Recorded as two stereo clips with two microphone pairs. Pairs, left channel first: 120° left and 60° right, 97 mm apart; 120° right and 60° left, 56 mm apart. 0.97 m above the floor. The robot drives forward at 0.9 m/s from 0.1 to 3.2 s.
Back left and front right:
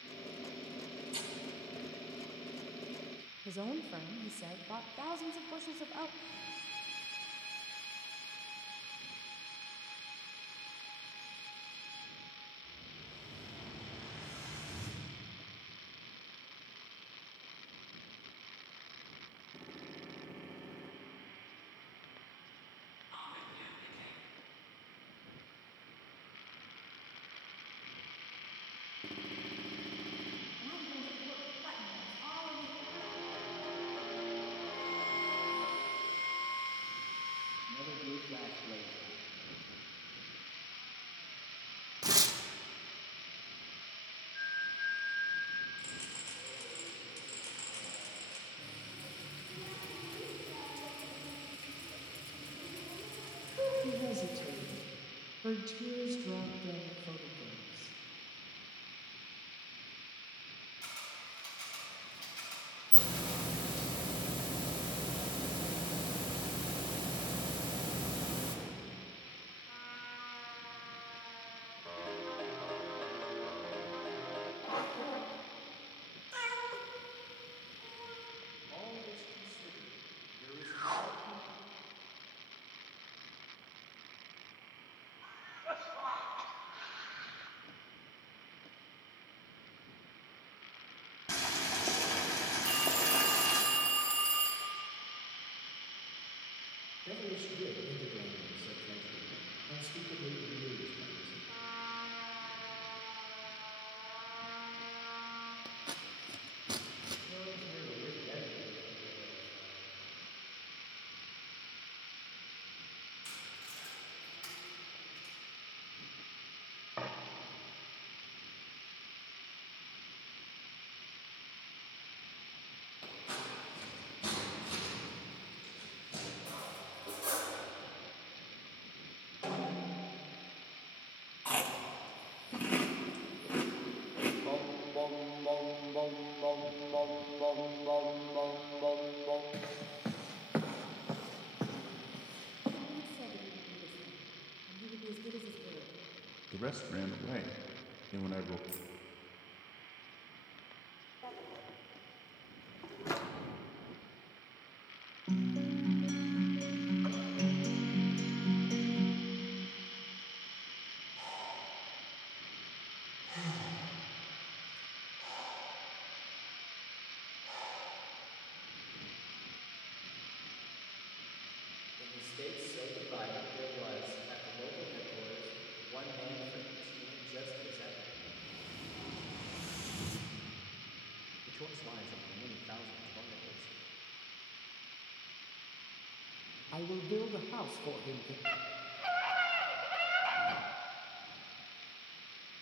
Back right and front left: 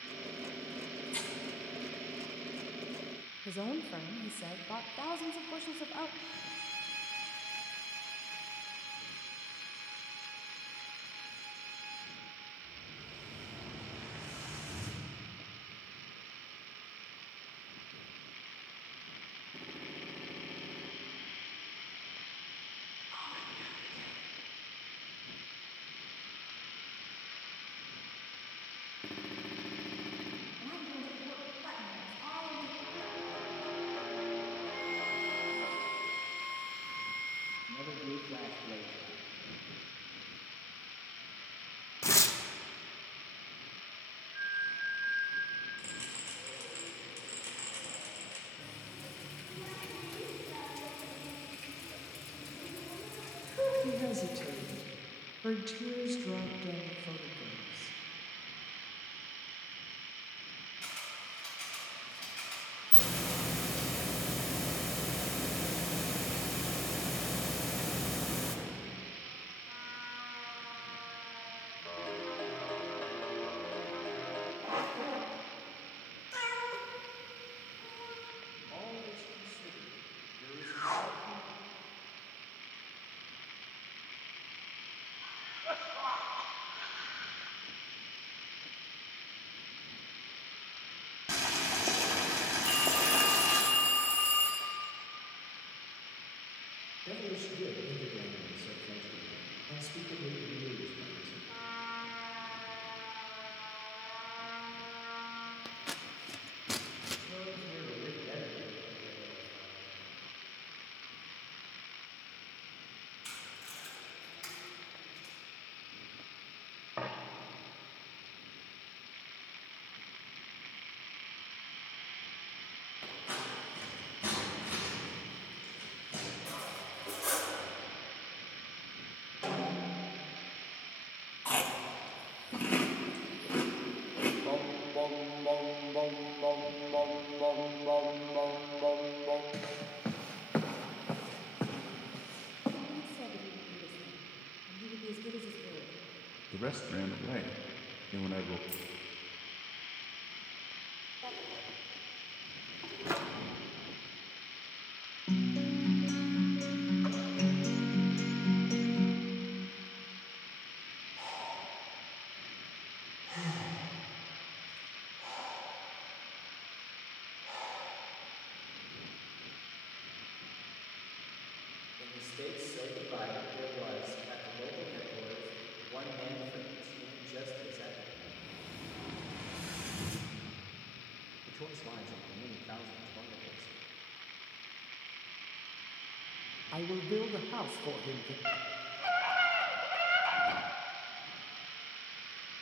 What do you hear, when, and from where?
1.1 s tearing paper: 55° right, 1.9 m; by 1.3 s 65° right, 1.8 m
3.5 s a woman speaking: 100° right, 0.5 m
6.2 s a violin: 50° left, 1.1 m
12.6 s an explosion: 60° left, 2.5 m
19.5 s a gunshot: 65° left, 3.5 m
23.1 s whispering: 105° left, 1.1 m
29.0 s a gunshot: 60° right, 0.8 m
30.6 s a woman speaking: 15° left, 3 m
32.8 s a piano: 10° left, 2.5 m
34.7 s a violin: 165° right, 2.5 m
37.7 s a man speaking: 20° left, 1.0 m
42.0 s tearing paper: 105° right, 0.6 m
44.4 s a flute: 60° left, 0.8 m
45.8 s a bell: 70° left, 2.5 m
48.6 s a running tap: 30° right, 2.5 m
53.8 s a woman speaking: 35° right, 1.2 m
60.8 s a camera shutter: 160° left, 4.5 m
62.9 s a hiss: 35° right, 1.7 m
69.7 s a trumpet: 45° left, 0.9 m
71.8 s a piano: 125° right, 0.7 m
74.6 s a squeak: 70° left, 0.8 m
76.3 s a cat meowing: 125° right, 1.8 m
78.7 s a man speaking: 170° left, 1.8 m
80.6 s a whoosh: 100° right, 0.6 m
85.2 s a cough: 15° left, 0.6 m
91.3 s boiling: 65° left, 1.5 m
92.6 s a phone ringing: 165° right, 3 m
97.0 s a man speaking: 135° right, 1.8 m
101.5 s a trumpet: 45° right, 1.7 m
105.7 s scissors: 30° right, 0.6 m
107.3 s a man speaking: 115° left, 5 m
113.2 s tape being pulled: 150° left, 4.5 m
117.0 s a dropped coin: 15° left, 0.9 m
123.0 s scissors: 105° left, 4 m
126.5 s cutlery clinking: 25° right, 2 m
129.4 s a snare drum: 155° left, 5 m
131.4 s chewing: 170° right, 1.0 m
134.4 s singing: 10° left, 0.6 m
139.5 s footsteps: 175° left, 1.0 m; by 142.8 s 80° right, 1.9 m
142.9 s a woman speaking: 85° right, 1.6 m
146.5 s a man speaking: 170° right, 0.6 m
148.7 s keys jangling: 85° left, 1.7 m
151.2 s a drawer: 70° left, 0.7 m
155.3 s a guitar: 105° right, 1.6 m
161.2 s breathing: 65° left, 4.5 m
172.0 s a man speaking: 55° left, 2.5 m
178.1 s an explosion: 120° left, 1.2 m
181.5 s a man speaking: 125° right, 1.2 m
186.7 s a man speaking: 95° left, 0.7 m
188.4 s a scream: 15° left, 1.2 m